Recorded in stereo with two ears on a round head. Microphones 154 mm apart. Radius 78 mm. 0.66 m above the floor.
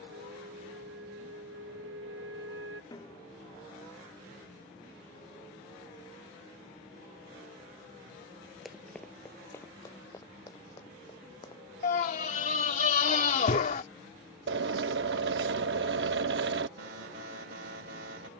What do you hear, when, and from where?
0.1 s a flute: 75° right (ahead or behind)
2.9 s a snare drum: 25° left (ahead or behind)
8.7 s running footsteps: centre (ahead or behind); by 11.6 s 25° left (ahead or behind)
11.8 s a scream: 45° left (ahead or behind)
14.5 s a drill: 70° right (ahead or behind)
16.8 s an alarm: 70° right (ahead or behind)